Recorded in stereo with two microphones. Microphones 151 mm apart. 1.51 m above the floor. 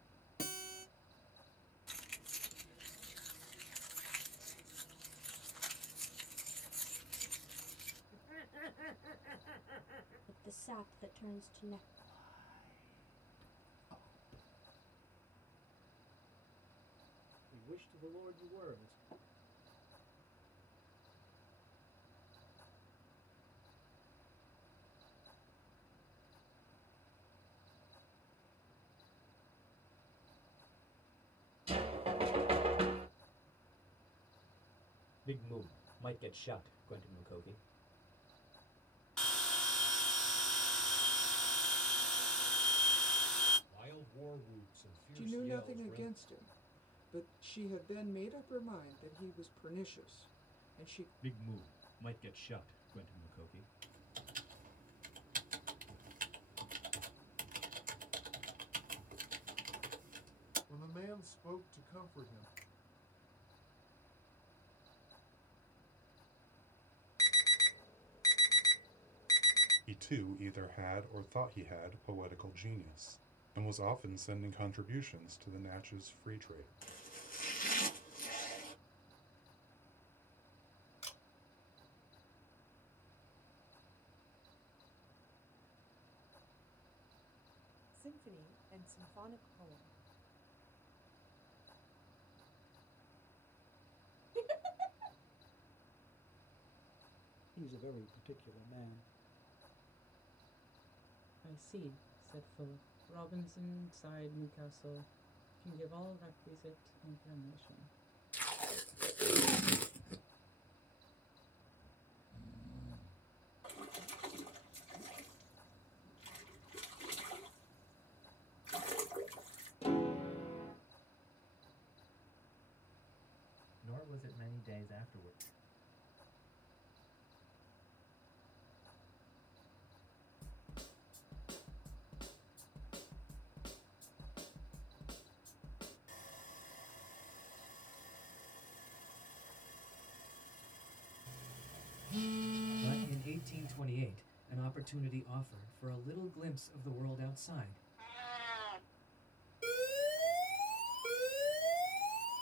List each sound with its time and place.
0.4 s a guitar: 80° left, 1.0 m
1.9 s keys jangling: 5° left (ahead or behind), 0.5 m
8.1 s laughter: 80° left, 1.5 m
10.3 s a woman speaking: 55° left (ahead or behind), 0.8 m
12.0 s whispering: 35° left (ahead or behind), 1.5 m
17.5 s a man speaking: 60° right (ahead or behind), 0.5 m
19.1 s tapping: 40° left (ahead or behind), 1.3 m
31.7 s knocking: 40° right (ahead or behind), 0.8 m
35.2 s a man speaking: 30° left (ahead or behind), 1.0 m
39.2 s a bell: 5° left (ahead or behind), 0.8 m
43.7 s a man speaking: 75° left (ahead or behind), 1.5 m
45.1 s a woman speaking: 35° left (ahead or behind), 1.0 m
51.2 s a man speaking: 80° left, 1.7 m
53.8 s typing on a keyboard: 65° right (ahead or behind), 0.5 m
60.7 s a man speaking: 15° left (ahead or behind), 1.0 m
62.6 s a finger snap: 70° left (ahead or behind), 0.8 m
67.2 s an alarm: 25° left (ahead or behind), 1.0 m
69.9 s a man speaking: 65° right (ahead or behind), 0.6 m
76.8 s chopping: 70° left (ahead or behind), 0.9 m
81.0 s a camera shutter: 45° left (ahead or behind), 1.7 m
87.9 s a woman speaking: 15° right (ahead or behind), 0.6 m
94.3 s a giggle: 40° right (ahead or behind), 0.9 m
97.6 s a man speaking: 50° left (ahead or behind), 0.5 m
101.4 s a woman speaking: centre (ahead or behind), 0.6 m
108.3 s tape being pulled: 10° left (ahead or behind), 0.6 m
111.7 s snoring: 35° left (ahead or behind), 0.7 m
113.6 s a splash: 40° left (ahead or behind), 1.3 m
119.8 s a piano: 45° left (ahead or behind), 0.9 m
123.8 s a man speaking: 85° left, 1.6 m
125.4 s keys jangling: 70° left (ahead or behind), 1.1 m
130.4 s a snare drum: 30° left (ahead or behind), 0.7 m
136.1 s sawing: 60° left (ahead or behind), 0.6 m
141.3 s a phone buzzing: 65° right (ahead or behind), 0.8 m
142.8 s a man speaking: 65° left (ahead or behind), 1.4 m
148.0 s a cat meowing: 10° left (ahead or behind), 0.8 m
149.6 s an alarm: 70° left (ahead or behind), 1.7 m